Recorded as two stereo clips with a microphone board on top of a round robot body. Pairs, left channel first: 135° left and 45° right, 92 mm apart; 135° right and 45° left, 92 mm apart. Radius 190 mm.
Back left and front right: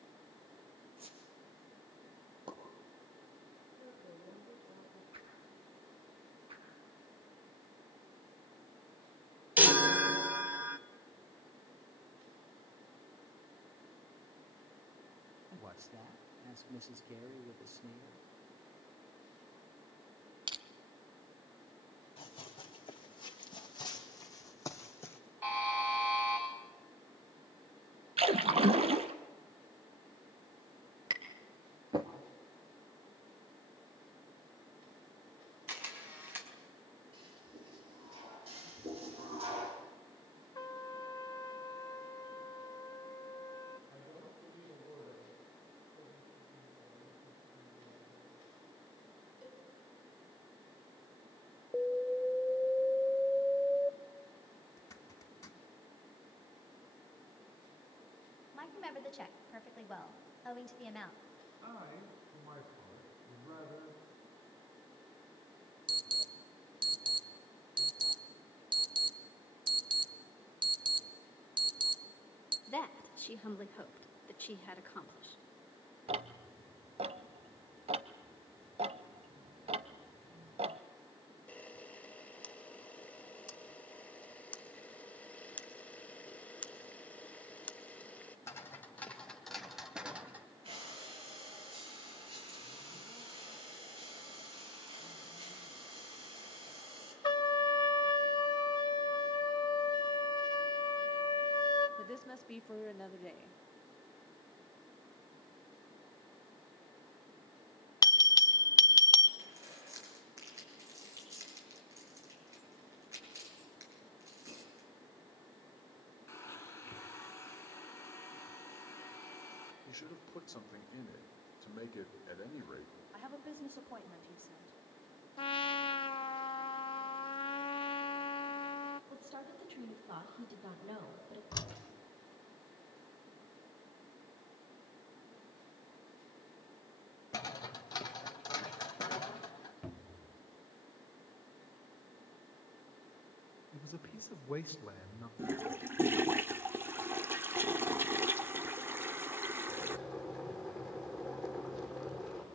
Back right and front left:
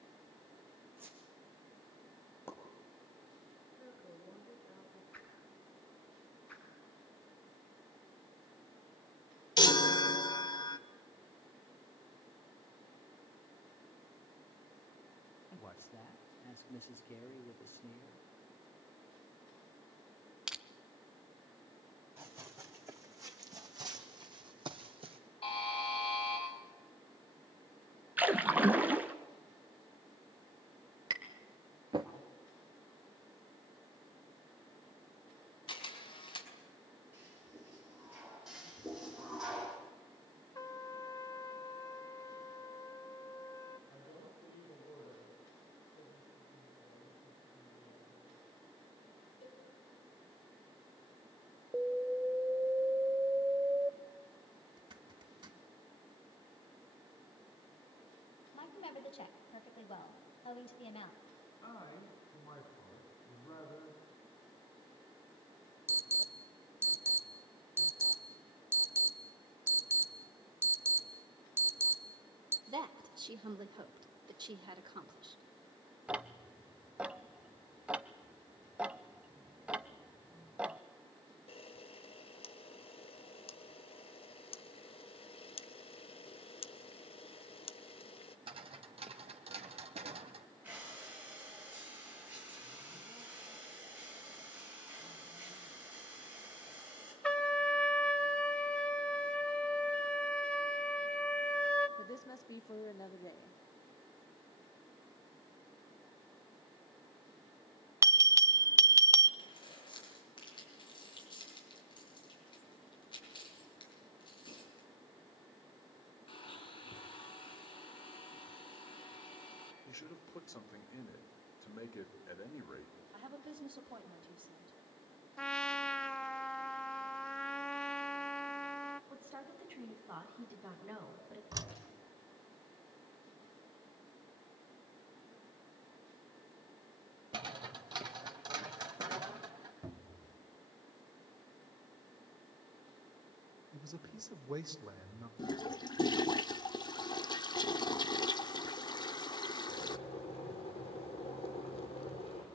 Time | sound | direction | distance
1.0 | a squeak | 25° right | 3.5 m
2.5 | a pop | 70° right | 4 m
3.8 | a woman speaking | 50° right | 8 m
5.1 | a whoosh | 60° right | 5.5 m
9.6 | a chime | 115° right | 1.3 m
15.5 | a man speaking | 85° right | 1.8 m
20.5 | crushing | 40° right | 1.3 m
22.2 | running footsteps | 110° left | 2.5 m
25.4 | a buzzer | 115° right | 8 m
28.2 | a splash | 30° right | 1.0 m
31.1 | tapping | straight ahead | 1.8 m
35.7 | a camera shutter | 115° right | 5 m
37.1 | a toilet flushing | 25° right | 9.5 m
38.5 | a toilet flushing | 40° right | 7.5 m
40.5 | a trumpet | 175° left | 1.2 m
43.9 | a woman speaking | 90° right | 9.5 m
49.4 | a cowbell | 120° right | 5 m
51.7 | an alarm | 60° left | 1.1 m
54.8 | a zipper | 80° left | 3 m
58.5 | a woman speaking | 140° right | 3 m
61.6 | a man speaking | 90° right | 6.5 m
65.9 | an alarm | 20° right | 1.5 m
72.7 | a woman speaking | 65° left | 1.7 m
76.1 | ticking | 35° right | 0.5 m
81.5 | a camera shutter | 150° right | 0.9 m
88.5 | footsteps | 70° left | 1.4 m
90.6 | breathing | 30° right | 8.5 m
97.2 | a trumpet | 145° left | 1.9 m
102.0 | a woman speaking | 145° right | 1.4 m
108.0 | a bell | 95° left | 0.9 m
109.4 | keys jangling | 100° right | 7 m
116.3 | a blender | 160° right | 3.5 m
119.9 | a man speaking | 175° left | 2 m
123.1 | a woman speaking | 25° left | 3 m
125.4 | a trumpet | 145° left | 0.5 m
129.1 | a woman speaking | 25° right | 5 m
131.5 | a door slam | 90° left | 3.5 m
137.3 | footsteps | 80° left | 0.7 m
139.8 | a cupboard door | 40° left | 1.1 m
143.7 | a man speaking | 70° left | 2 m
145.4 | a toilet flushing | 105° right | 0.7 m
149.7 | boiling | 135° right | 6 m